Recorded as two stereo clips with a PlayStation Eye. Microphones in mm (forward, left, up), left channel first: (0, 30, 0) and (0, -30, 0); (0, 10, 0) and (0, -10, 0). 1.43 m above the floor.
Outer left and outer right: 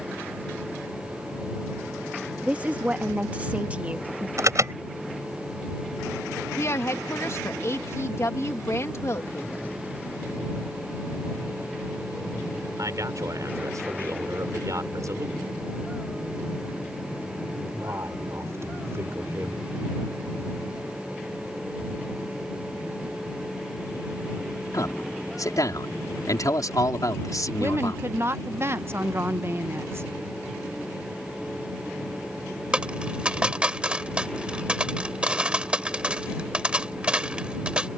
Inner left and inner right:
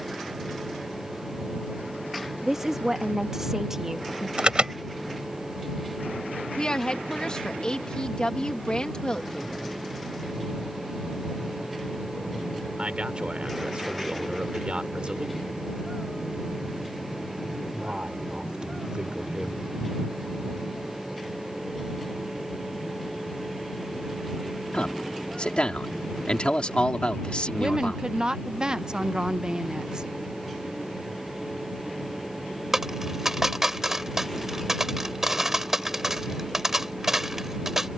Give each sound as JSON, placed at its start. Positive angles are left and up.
{"t": 2.4, "sound": "a woman speaking", "side_deg": -25}
{"t": 4.4, "sound": "an alarm", "side_deg": -65}
{"t": 6.6, "sound": "a woman speaking", "side_deg": 50}
{"t": 12.8, "sound": "a man speaking", "side_deg": -70}
{"t": 17.7, "sound": "a man speaking", "side_deg": -50}
{"t": 24.7, "sound": "a man speaking", "side_deg": 80}
{"t": 27.6, "sound": "a woman speaking", "side_deg": -45}
{"t": 32.7, "sound": "a dropped coin", "side_deg": -20}